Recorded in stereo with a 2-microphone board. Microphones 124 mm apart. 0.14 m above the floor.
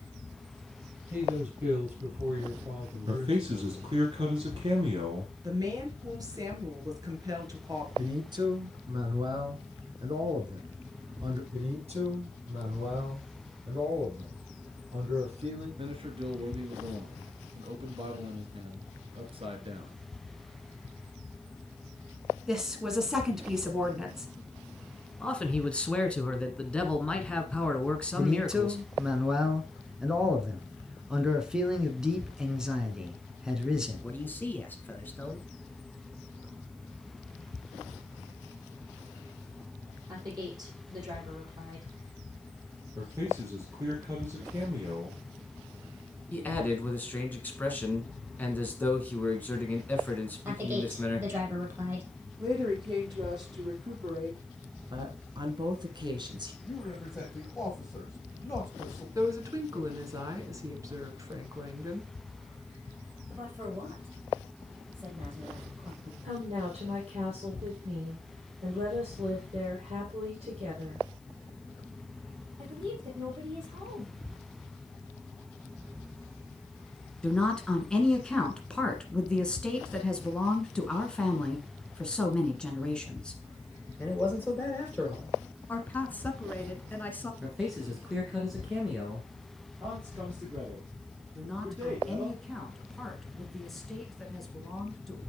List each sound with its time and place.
1.1 s a man speaking: 15° right (ahead or behind), 4 m
3.1 s a man speaking: 40° right (ahead or behind), 1.7 m
5.4 s a woman speaking: 30° right (ahead or behind), 2.5 m
8.0 s a man speaking: 35° right (ahead or behind), 1.5 m
11.5 s a man speaking: 55° right (ahead or behind), 4.5 m
15.8 s a man speaking: 45° right (ahead or behind), 1.6 m
22.5 s a woman speaking: 5° right (ahead or behind), 1.6 m
25.2 s a man speaking: 10° left (ahead or behind), 1.1 m
28.2 s a man speaking: 5° right (ahead or behind), 1.2 m
34.0 s a man speaking: 15° left (ahead or behind), 1.1 m
40.1 s a woman speaking: 30° right (ahead or behind), 5 m
43.0 s a man speaking: 25° right (ahead or behind), 2.5 m
46.3 s a man speaking: 15° left (ahead or behind), 1.8 m
50.5 s a woman speaking: 20° right (ahead or behind), 4 m
52.4 s a woman speaking: 40° right (ahead or behind), 5.5 m
54.9 s a woman speaking: 35° right (ahead or behind), 1.4 m
56.6 s a man speaking: 15° left (ahead or behind), 3 m
59.1 s a woman speaking: 25° right (ahead or behind), 1.4 m
63.3 s a woman speaking: 15° right (ahead or behind), 4 m
66.2 s a woman speaking: 55° right (ahead or behind), 4 m
72.6 s a woman speaking: 40° right (ahead or behind), 4.5 m
77.2 s a woman speaking: 5° left (ahead or behind), 1.5 m
84.0 s a man speaking: 15° left (ahead or behind), 3.5 m
85.7 s a woman speaking: 15° left (ahead or behind), 1.3 m
87.4 s a man speaking: centre (ahead or behind), 1.8 m
89.8 s a man speaking: 15° right (ahead or behind), 3 m
91.3 s a woman speaking: centre (ahead or behind), 1.8 m